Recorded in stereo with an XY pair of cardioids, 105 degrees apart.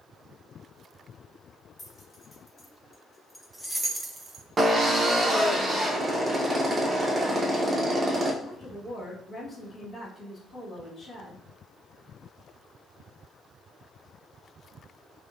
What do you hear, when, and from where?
1.8 s keys jangling: 35° left, 1.4 m; by 4.5 s 55° right, 0.5 m
4.6 s a drill: 30° right, 0.6 m
8.4 s a woman speaking: 35° left, 1.5 m